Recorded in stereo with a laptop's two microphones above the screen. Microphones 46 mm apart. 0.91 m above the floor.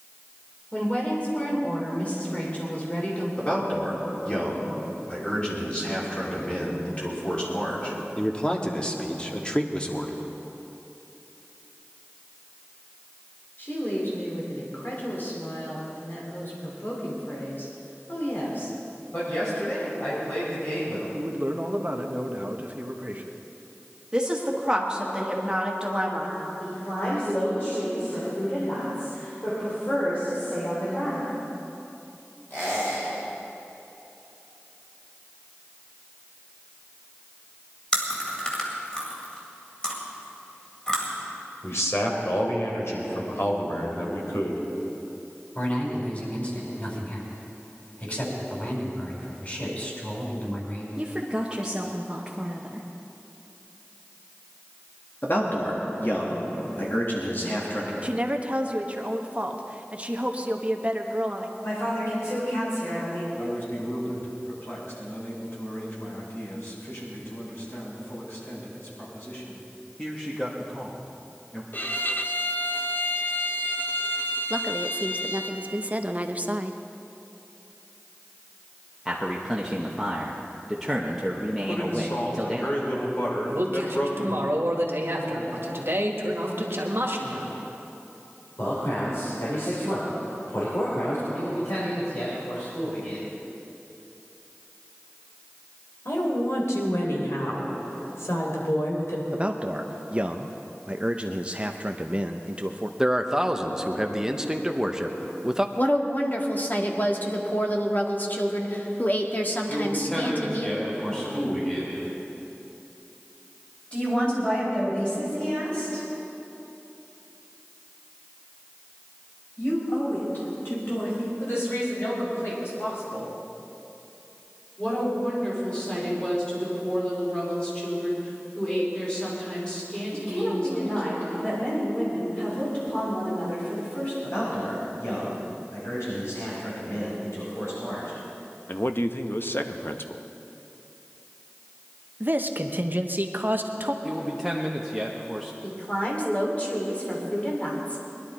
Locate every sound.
0.7 s a woman speaking: 30° left (ahead or behind), 2.5 m
3.4 s a man speaking: 30° left (ahead or behind), 3 m
8.2 s a man speaking: 20° left (ahead or behind), 1.6 m
13.6 s a woman speaking: 50° left (ahead or behind), 2.5 m
19.1 s a man speaking: 70° left (ahead or behind), 6 m
21.1 s a man speaking: 35° right (ahead or behind), 1.3 m
24.1 s a woman speaking: 15° right (ahead or behind), 1.5 m
26.6 s a woman speaking: 45° left (ahead or behind), 3 m
32.5 s a squeak: 50° left (ahead or behind), 6 m
37.9 s chewing: 20° left (ahead or behind), 2 m
41.6 s a man speaking: 70° left (ahead or behind), 3 m
45.5 s a man speaking: 35° left (ahead or behind), 4.5 m
51.0 s a woman speaking: 15° right (ahead or behind), 0.9 m
55.2 s a man speaking: 50° left (ahead or behind), 1.8 m
58.0 s a woman speaking: 30° right (ahead or behind), 1.3 m
61.6 s a woman speaking: 80° left, 4 m
63.3 s a man speaking: 55° left (ahead or behind), 5.5 m
70.0 s a man speaking: 25° left (ahead or behind), 1.6 m
71.7 s a violin: 45° left (ahead or behind), 0.8 m
74.5 s a woman speaking: 30° right (ahead or behind), 0.8 m
79.0 s a man speaking: 5° right (ahead or behind), 0.9 m
81.7 s a man speaking: 50° left (ahead or behind), 4 m
83.5 s a man speaking: 55° right (ahead or behind), 1.7 m
88.6 s a man speaking: 75° left (ahead or behind), 3.5 m
91.3 s a man speaking: 70° left (ahead or behind), 4.5 m
96.0 s a woman speaking: 80° left, 3 m
99.3 s a man speaking: 25° right (ahead or behind), 0.6 m
103.0 s a man speaking: 10° right (ahead or behind), 0.9 m
105.8 s a woman speaking: 40° left (ahead or behind), 1.7 m
109.7 s a man speaking: 20° left (ahead or behind), 3.5 m
113.9 s a woman speaking: 30° left (ahead or behind), 4.5 m
119.6 s a woman speaking: 50° left (ahead or behind), 5 m
121.4 s a woman speaking: 60° left (ahead or behind), 4.5 m
124.8 s a woman speaking: 25° left (ahead or behind), 3 m
130.1 s a woman speaking: 35° left (ahead or behind), 3.5 m
134.2 s a man speaking: 85° left, 5.5 m
138.7 s a man speaking: 55° left (ahead or behind), 0.7 m
142.2 s a man speaking: 40° right (ahead or behind), 0.8 m
144.0 s a man speaking: centre (ahead or behind), 0.7 m
145.6 s a woman speaking: 30° left (ahead or behind), 2.5 m